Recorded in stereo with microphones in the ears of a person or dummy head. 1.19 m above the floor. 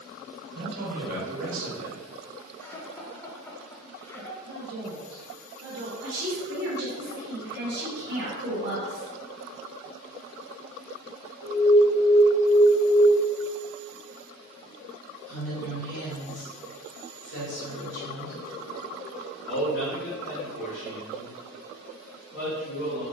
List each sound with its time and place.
0.6 s a man speaking: 50° right (ahead or behind), 0.8 m
2.6 s laughter: 10° left (ahead or behind), 0.5 m
4.5 s a woman speaking: 65° right (ahead or behind), 0.8 m
6.0 s a woman speaking: 55° right (ahead or behind), 1.0 m
11.4 s an alarm: 45° left (ahead or behind), 1.8 m
15.3 s a woman speaking: 70° left (ahead or behind), 2.0 m
19.5 s a man speaking: 55° left (ahead or behind), 1.3 m